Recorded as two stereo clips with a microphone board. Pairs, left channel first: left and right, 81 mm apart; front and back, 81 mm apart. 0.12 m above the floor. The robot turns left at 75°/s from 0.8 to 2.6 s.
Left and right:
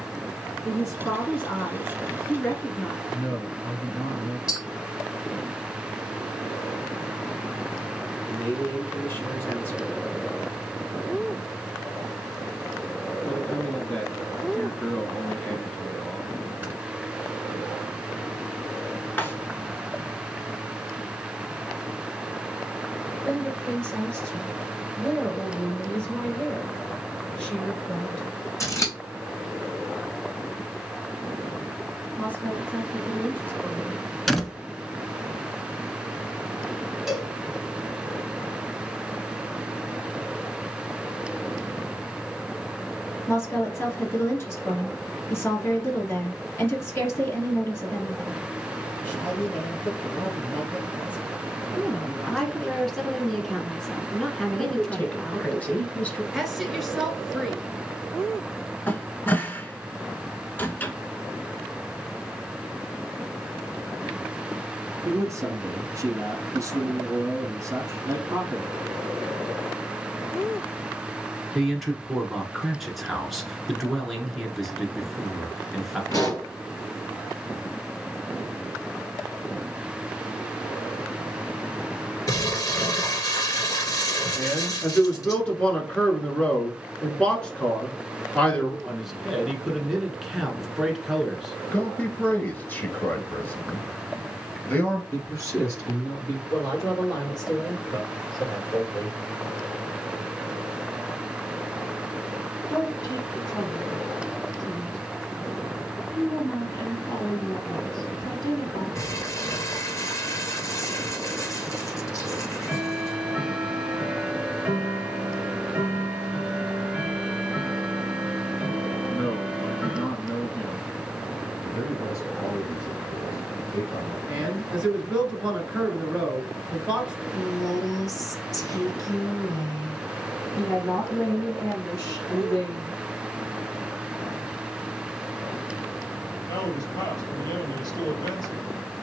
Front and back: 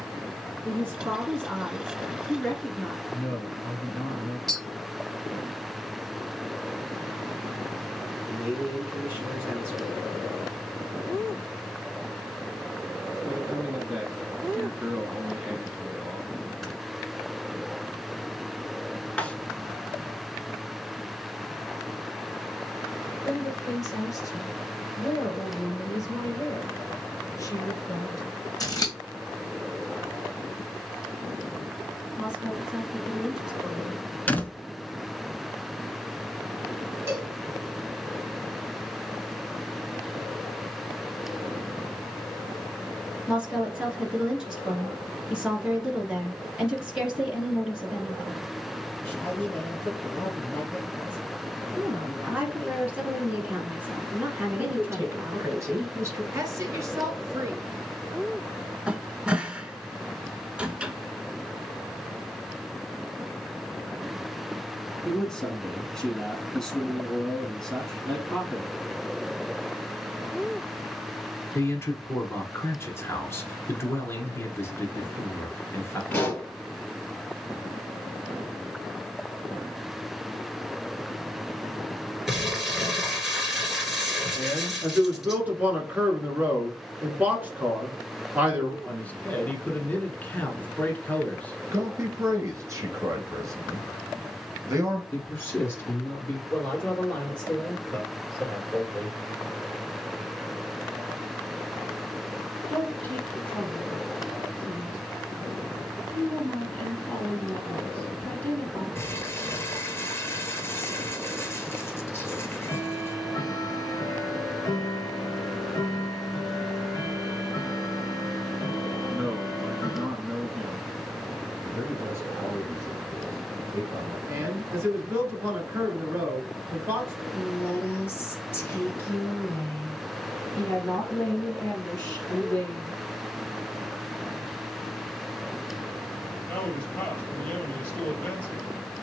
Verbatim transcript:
In his father's eyes, he recognized. No, I did not. Maybe we can show his answer. Don't tell me that your girl only had to do it all. Then the prince asked her, "Where, O woman, is my will?" She replied, "Was Hauptsache du nichts von mir." Moscow itself had little interest for him. He saw very little there, and took scarcely any notice of anything. Shall we learn the world and love it? No, I prefer settling the account myself. I'm not having any trouble. Take it crazy. Mister Hess, set yourself free. He would someday, she laughed, assuming oil and such, like property. They entered poor Bob Cratchit's house, the dwelling he had visited before, and found. And, as it was built upon a curve in the road, a boxcar, either on his head, he put a knitted cap of bright colors. "Don't be brave," she cried presently. "They aren't to persist in not being." "Well, I draw the line at stealing a cook," said I boldly. "Don't keep the trouble. You will not can follow your orders. I do not." No, I did not know him. There he was always. And, as it was built upon a curve in the road, the fox... "Let us take you away." He had not lain in ambush and waited. Now it is past the beginning of the school of fencing.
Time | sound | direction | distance
0.7 | a woman speaking | 160° right | 1.4 m
3.1 | a man speaking | 65° left | 3 m
4.5 | tapping | 85° left | 2.5 m
8.3 | a man speaking | 135° left | 1.8 m
13.3 | a man speaking | 135° left | 1.2 m
16.6 | snoring | 80° right | 1.4 m
19.2 | a snare drum | 55° left | 0.7 m
23.2 | a woman speaking | 15° left | 2 m
28.6 | scissors | 40° left | 1.9 m
32.2 | a woman speaking | 110° left | 1.3 m
34.3 | a door slam | 5° left | 0.7 m
37.1 | a cowbell | 170° right | 1.4 m
43.3 | a woman speaking | 110° left | 1.8 m
49.0 | a man speaking | 45° left | 1.6 m
51.8 | a woman speaking | 165° left | 1.3 m
54.6 | a woman speaking | 155° left | 1.5 m
56.3 | a woman speaking | straight behind | 1.3 m
58.9 | a cupboard door | 120° left | 0.6 m
65.0 | a man speaking | 80° right | 1.3 m
71.5 | a man speaking | straight ahead | 1.2 m
76.1 | a pop | 70° left | 3 m
82.3 | crumpling | 95° left | 1.4 m
84.3 | a man speaking | 150° left | 1.5 m
88.8 | a man speaking | 10° right | 1.1 m
91.7 | a man speaking | 145° left | 1.6 m
95.1 | a man speaking | 50° left | 2.5 m
96.5 | a woman speaking | 65° left | 2.5 m
102.7 | a woman speaking | 65° left | 2.5 m
109.0 | crumpling | 50° left | 1.0 m
112.3 | ticking | 15° right | 1.5 m
119.1 | a man speaking | 120° left | 1.1 m
121.6 | a man speaking | 130° left | 1.9 m
124.3 | a man speaking | 155° right | 1.3 m
127.3 | a woman speaking | 60° left | 2.5 m
130.6 | a woman speaking | 45° left | 2.5 m
136.5 | a man speaking | 70° left | 2.5 m